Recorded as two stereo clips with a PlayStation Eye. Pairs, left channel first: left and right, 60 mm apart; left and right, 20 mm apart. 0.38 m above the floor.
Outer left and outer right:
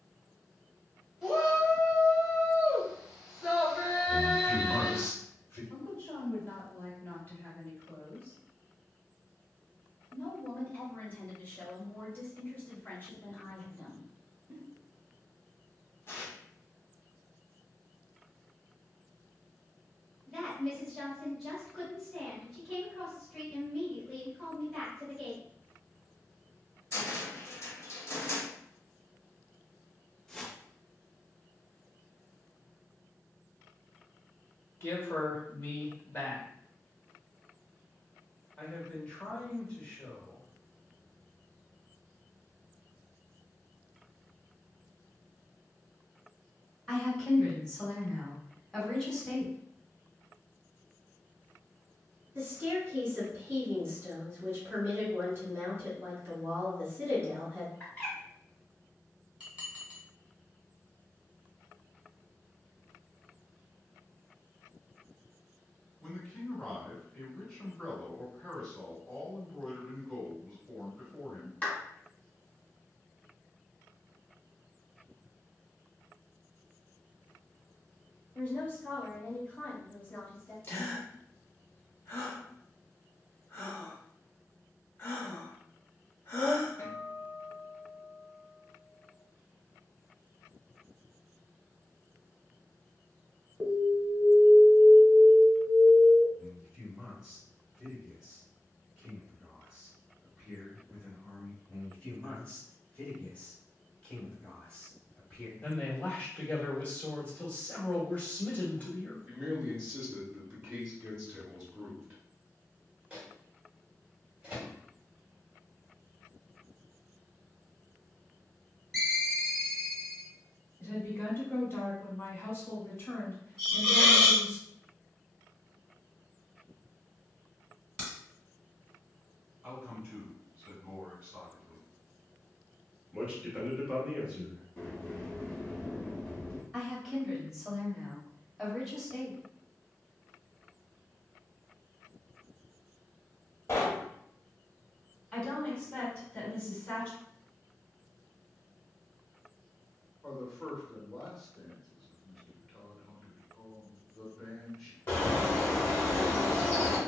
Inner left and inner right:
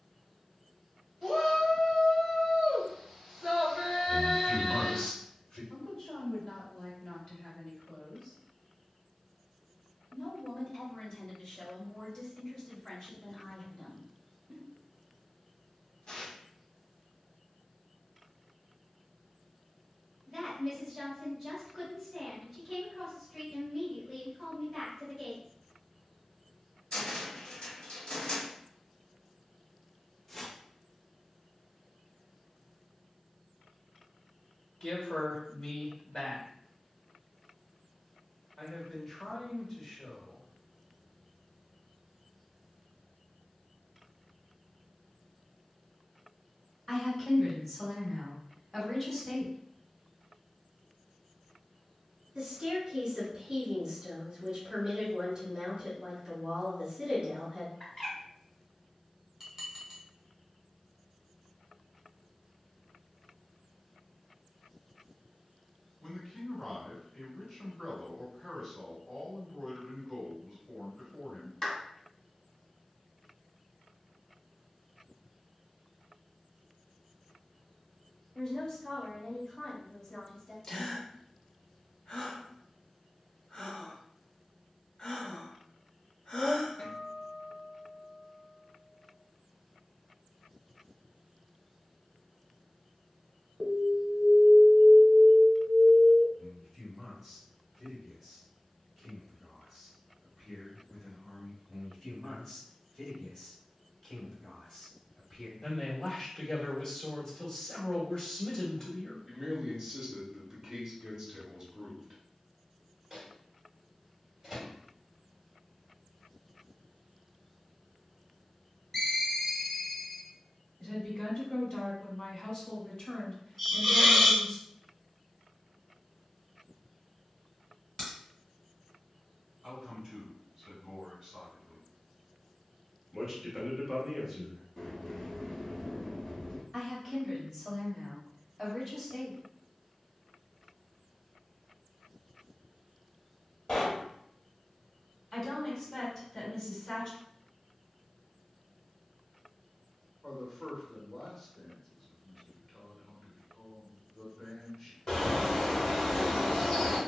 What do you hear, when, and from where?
1.2 s a shout: 5° right (ahead or behind), 1.1 m
4.1 s a man speaking: 40° left (ahead or behind), 1.2 m
5.7 s a woman speaking: 30° left (ahead or behind), 1.5 m
10.1 s a woman speaking: 30° left (ahead or behind), 1.2 m
14.5 s a giggle: 30° right (ahead or behind), 0.5 m
16.1 s tearing paper: 45° left (ahead or behind), 0.7 m
20.3 s a woman speaking: 5° left (ahead or behind), 1.6 m
26.9 s a cupboard door: 50° left (ahead or behind), 0.9 m
30.3 s a whoosh: 10° left (ahead or behind), 0.5 m
34.8 s a man speaking: 30° left (ahead or behind), 1.0 m
38.6 s a man speaking: 20° left (ahead or behind), 1.0 m
46.9 s a woman speaking: 10° left (ahead or behind), 1.6 m
52.4 s a woman speaking: 30° right (ahead or behind), 1.5 m
57.8 s a bird: 30° left (ahead or behind), 1.4 m
59.4 s dishes clattering: 15° right (ahead or behind), 0.9 m
66.0 s a man speaking: 5° left (ahead or behind), 1.7 m
71.6 s a clap: 20° left (ahead or behind), 1.0 m
78.3 s a woman speaking: 30° left (ahead or behind), 1.3 m
80.6 s a gasp: 35° left (ahead or behind), 0.9 m
86.8 s a guitar: 50° left (ahead or behind), 0.7 m
93.6 s an alarm: 10° right (ahead or behind), 0.9 m
96.4 s a man speaking: 10° right (ahead or behind), 1.2 m
101.7 s a man speaking: 20° left (ahead or behind), 1.2 m
105.6 s a man speaking: 25° left (ahead or behind), 1.2 m
109.2 s a man speaking: 20° right (ahead or behind), 0.9 m
113.1 s a microwave: 15° right (ahead or behind), 1.3 m
118.9 s a ringtone: 10° left (ahead or behind), 1.2 m
120.8 s a woman speaking: 40° left (ahead or behind), 1.1 m
123.6 s a hiss: 10° left (ahead or behind), 1.7 m
128.0 s a crack: 10° left (ahead or behind), 1.6 m
129.6 s a man speaking: 25° right (ahead or behind), 1.7 m
133.1 s a man speaking: 15° right (ahead or behind), 0.8 m
134.8 s a sliding door: 20° left (ahead or behind), 0.9 m
136.7 s a woman speaking: 5° right (ahead or behind), 1.2 m
143.7 s knocking: 45° left (ahead or behind), 1.3 m
145.3 s a woman speaking: 15° left (ahead or behind), 1.8 m
150.2 s a man speaking: 5° left (ahead or behind), 0.8 m
155.1 s a bird: 35° left (ahead or behind), 1.4 m